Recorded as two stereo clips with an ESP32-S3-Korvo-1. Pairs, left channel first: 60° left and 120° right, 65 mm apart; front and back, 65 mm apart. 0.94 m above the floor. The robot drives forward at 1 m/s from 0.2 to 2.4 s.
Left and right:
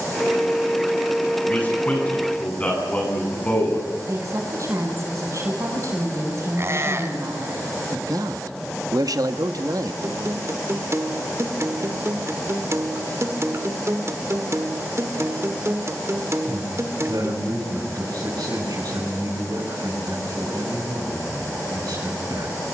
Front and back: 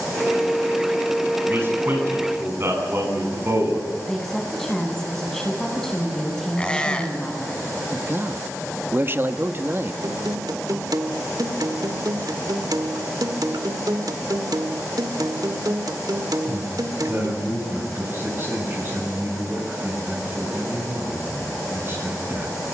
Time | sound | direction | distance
1.5 | a man speaking | 125° left | 10 m
4.1 | a woman speaking | 85° right | 8 m
6.6 | a squeak | 75° right | 2 m
7.9 | a man speaking | 125° right | 1.4 m
10.0 | a guitar | 165° right | 1.4 m
16.5 | a man speaking | 125° right | 7 m